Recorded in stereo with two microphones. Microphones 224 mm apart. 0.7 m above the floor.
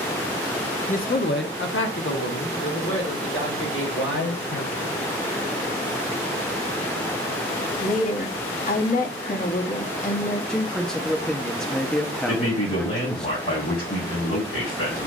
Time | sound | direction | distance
0.9 | a man speaking | 35° left (ahead or behind) | 0.5 m
7.8 | a woman speaking | 40° left (ahead or behind) | 0.9 m
10.5 | a man speaking | 5° left (ahead or behind) | 0.7 m
12.3 | a man speaking | 75° left (ahead or behind) | 3 m